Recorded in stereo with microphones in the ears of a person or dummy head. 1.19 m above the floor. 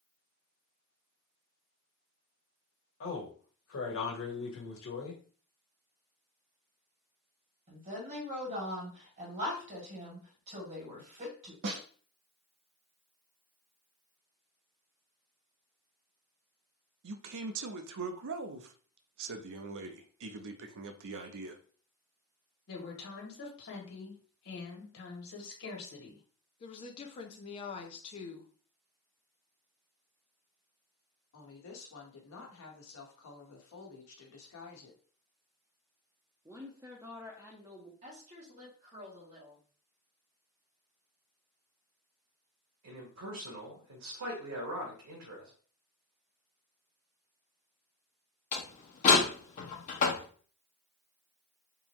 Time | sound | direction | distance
3.0 | a man speaking | 65° left (ahead or behind) | 1.4 m
7.7 | a woman speaking | 35° right (ahead or behind) | 2.5 m
11.6 | a snare drum | 60° right (ahead or behind) | 0.7 m
17.0 | a man speaking | 70° right (ahead or behind) | 0.6 m
22.7 | a woman speaking | 60° left (ahead or behind) | 1.8 m
26.6 | a woman speaking | 30° left (ahead or behind) | 0.7 m
31.3 | a woman speaking | 75° left (ahead or behind) | 1.2 m
36.5 | a woman speaking | 15° right (ahead or behind) | 0.6 m
38.0 | a woman speaking | 35° right (ahead or behind) | 1.9 m
42.8 | a man speaking | 75° right (ahead or behind) | 1.3 m
48.5 | a door slam | 45° left (ahead or behind) | 1.3 m